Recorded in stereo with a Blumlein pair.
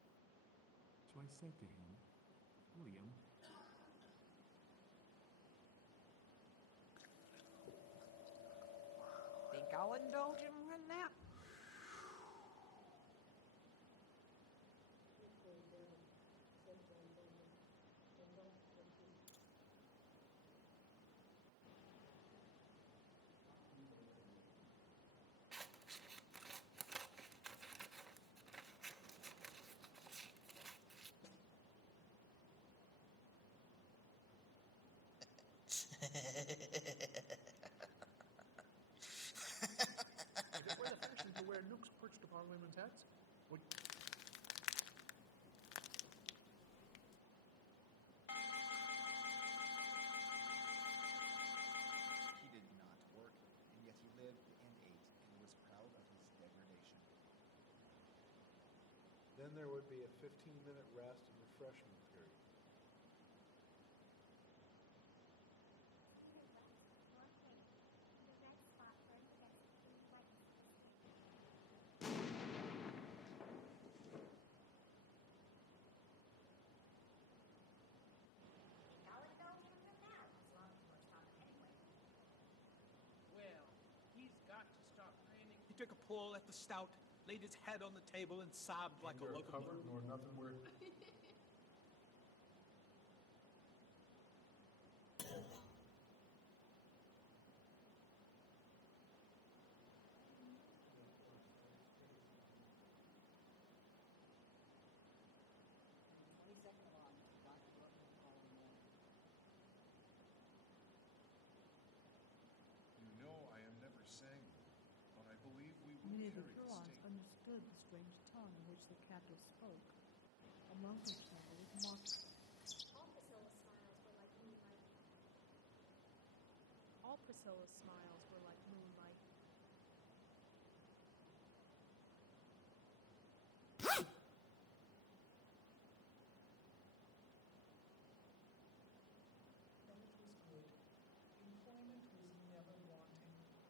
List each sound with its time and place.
1.1 s a man speaking: 5° right, 1.7 m
3.4 s a cough: 50° left, 8.5 m
7.0 s chewing: 45° left, 0.7 m
9.5 s a woman speaking: 45° left, 0.7 m
11.2 s a whoosh: 40° left, 7.5 m
15.2 s a woman speaking: 30° left, 5 m
19.3 s cutlery clinking: 55° left, 8 m
23.5 s a man speaking: 60° left, 6 m
25.5 s scissors: 10° right, 0.7 m
31.2 s a snare drum: 45° left, 3 m
35.2 s laughter: 5° left, 1.8 m
40.6 s a man speaking: 60° right, 0.9 m
43.7 s crumpling: 40° left, 0.5 m
48.3 s an alarm: 55° left, 3 m
52.4 s a man speaking: 40° right, 1.0 m
59.3 s a man speaking: 15° left, 2 m
66.1 s a woman speaking: 65° left, 1.8 m
72.0 s an explosion: 20° left, 0.8 m
78.9 s a woman speaking: 55° left, 8.5 m
83.3 s a woman speaking: 35° left, 2.5 m
85.7 s a man speaking: 10° left, 0.9 m
89.0 s a man speaking: 25° left, 4.5 m
90.6 s laughter: 30° left, 3.5 m
95.2 s a clunk: 40° left, 2.0 m
100.1 s a man speaking: 60° left, 6 m
106.1 s a man speaking: 55° left, 3 m
113.0 s a man speaking: 10° left, 2.5 m
116.0 s a woman speaking: 60° left, 0.9 m
121.0 s a bird: 30° left, 2.5 m
122.9 s a woman speaking: 35° left, 8 m
127.0 s a woman speaking: 60° right, 0.5 m
133.8 s a zipper: 10° left, 0.6 m
139.9 s a woman speaking: 30° left, 6.5 m